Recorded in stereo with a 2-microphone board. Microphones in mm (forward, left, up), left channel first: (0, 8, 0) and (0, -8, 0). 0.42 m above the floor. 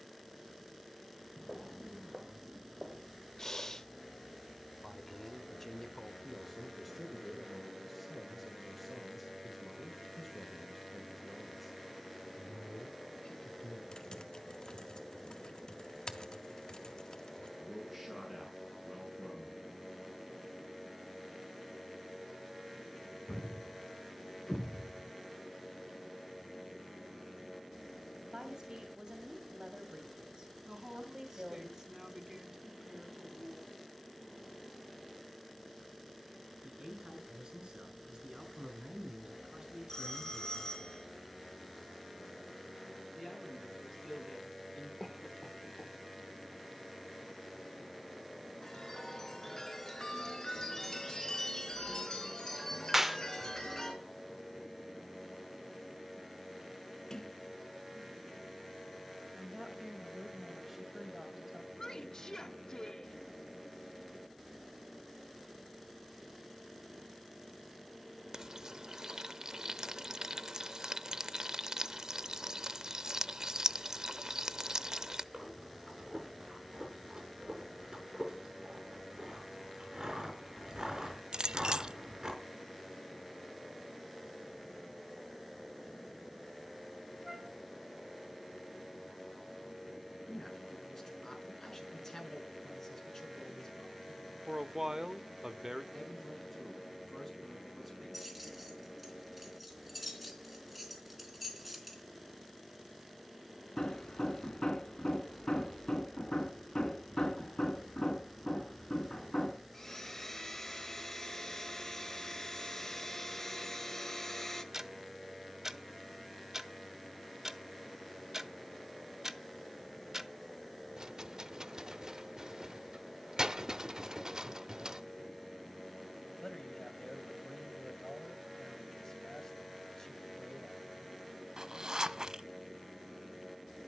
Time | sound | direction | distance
1.4 | footsteps | 25° left (ahead or behind) | 0.8 m
3.4 | breathing | 35° left (ahead or behind) | 1.5 m
4.8 | a man speaking | 20° left (ahead or behind) | 1.5 m
6.2 | a man speaking | centre (ahead or behind) | 1.6 m
12.4 | a man speaking | 55° left (ahead or behind) | 1.7 m
13.9 | typing on a keyboard | 60° left (ahead or behind) | 1.8 m
17.6 | a man speaking | 5° right (ahead or behind) | 5 m
23.3 | a thud | 20° left (ahead or behind) | 4 m
28.2 | a woman speaking | 50° right (ahead or behind) | 2 m
30.6 | a woman speaking | 35° right (ahead or behind) | 4 m
36.6 | a man speaking | 60° right (ahead or behind) | 6 m
39.9 | a phone ringing | 30° left (ahead or behind) | 3 m
43.1 | a man speaking | centre (ahead or behind) | 8 m
45.0 | a cough | 10° left (ahead or behind) | 0.8 m
48.6 | a chime | 30° left (ahead or behind) | 4.5 m
52.9 | a clap | 20° right (ahead or behind) | 0.7 m
57.1 | a sliding door | 40° left (ahead or behind) | 1.6 m
59.3 | a woman speaking | 5° right (ahead or behind) | 2 m
61.7 | a woman speaking | 45° left (ahead or behind) | 1.5 m
68.3 | frying | 35° right (ahead or behind) | 0.6 m
75.3 | breathing | 45° right (ahead or behind) | 5 m
81.3 | a clink | 55° right (ahead or behind) | 0.5 m
87.2 | a flute | 10° right (ahead or behind) | 4 m
90.3 | a man speaking | 25° left (ahead or behind) | 5.5 m
94.5 | a man speaking | 30° right (ahead or behind) | 0.9 m
95.9 | a man speaking | 5° left (ahead or behind) | 5 m
98.1 | keys jangling | 5° right (ahead or behind) | 3.5 m
103.8 | hammering | 55° left (ahead or behind) | 2.5 m
109.7 | a blender | 25° left (ahead or behind) | 1.6 m
114.7 | ticking | 25° right (ahead or behind) | 1.0 m
121.0 | a rattle | 45° right (ahead or behind) | 0.8 m
126.4 | a man speaking | 35° left (ahead or behind) | 2.5 m
131.6 | a zipper | 40° right (ahead or behind) | 0.7 m